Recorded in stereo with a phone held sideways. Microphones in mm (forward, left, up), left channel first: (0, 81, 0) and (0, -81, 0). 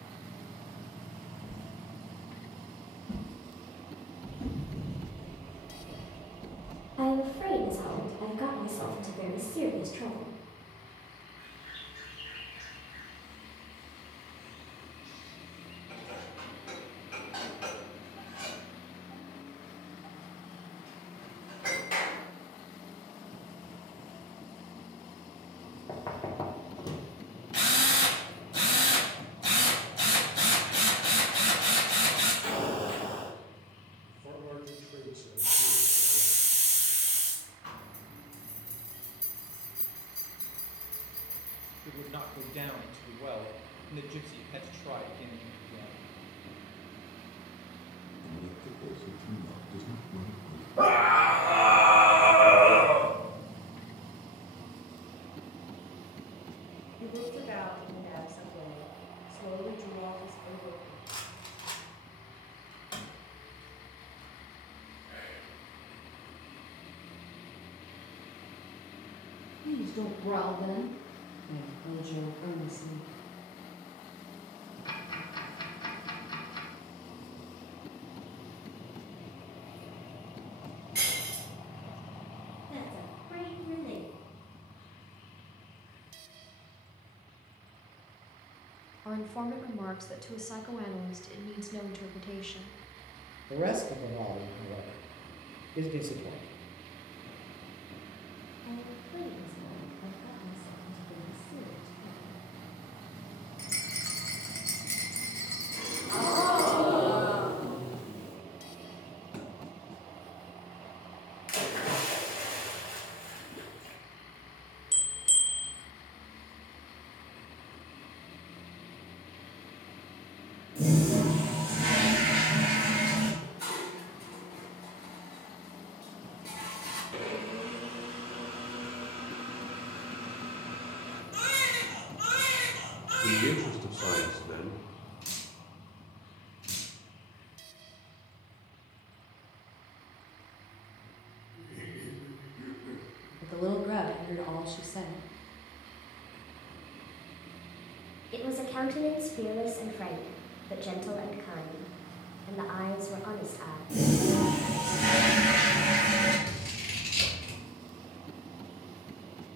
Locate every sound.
1.4 s a whoosh: 20° left (ahead or behind), 1.7 m
4.2 s footsteps: 15° left (ahead or behind), 1.1 m; by 8.0 s 25° right (ahead or behind), 3 m
7.0 s a woman speaking: 30° right (ahead or behind), 2.0 m
11.4 s a bird: 40° left (ahead or behind), 1.8 m
15.9 s dishes clattering: 5° right (ahead or behind), 2.5 m
21.9 s a clap: 55° left (ahead or behind), 0.7 m
25.9 s knocking: 25° left (ahead or behind), 0.5 m
27.5 s a drill: 30° left (ahead or behind), 1.9 m
32.4 s an explosion: 35° left (ahead or behind), 1.1 m
34.1 s a man speaking: 60° right (ahead or behind), 1.3 m
35.4 s a hiss: 45° right (ahead or behind), 0.6 m
37.6 s a zipper: 75° left (ahead or behind), 1.7 m
41.9 s a man speaking: 50° right (ahead or behind), 0.5 m
48.2 s a man speaking: 35° left (ahead or behind), 0.7 m
50.8 s a scream: 15° right (ahead or behind), 2 m
57.0 s a woman speaking: 70° left (ahead or behind), 0.7 m
61.1 s a rattle: 30° left (ahead or behind), 0.7 m
65.1 s whispering: 10° left (ahead or behind), 1.9 m
69.6 s a woman speaking: 75° left (ahead or behind), 0.6 m
74.8 s ticking: 30° left (ahead or behind), 0.7 m
81.0 s breaking glass: 85° right, 1.0 m
82.7 s a woman speaking: 15° left (ahead or behind), 1.6 m
89.0 s a woman speaking: 5° left (ahead or behind), 0.7 m
93.5 s a man speaking: 55° right (ahead or behind), 0.6 m
98.7 s a woman speaking: 55° left (ahead or behind), 0.5 m
103.6 s a rattle: 15° left (ahead or behind), 0.7 m
105.7 s a gasp: 15° left (ahead or behind), 1.7 m
109.3 s a thud: 10° right (ahead or behind), 1.2 m
111.5 s a splash: 60° left (ahead or behind), 0.9 m
114.9 s a bell: 5° left (ahead or behind), 0.5 m
120.8 s a toilet flushing: 30° right (ahead or behind), 1.7 m
123.4 s dishes clattering: 80° left, 1.1 m
127.1 s a blender: 35° right (ahead or behind), 0.7 m
131.3 s a baby crying: 70° left (ahead or behind), 1.5 m
133.2 s a man speaking: 25° left (ahead or behind), 0.6 m
135.2 s dripping: 25° left (ahead or behind), 1.8 m
141.6 s laughter: 30° left (ahead or behind), 1.1 m
143.4 s a woman speaking: 30° left (ahead or behind), 0.8 m
148.3 s a woman speaking: 5° left (ahead or behind), 0.9 m
153.9 s a toilet flushing: 50° right (ahead or behind), 1.9 m
156.5 s scissors: 75° right (ahead or behind), 1.5 m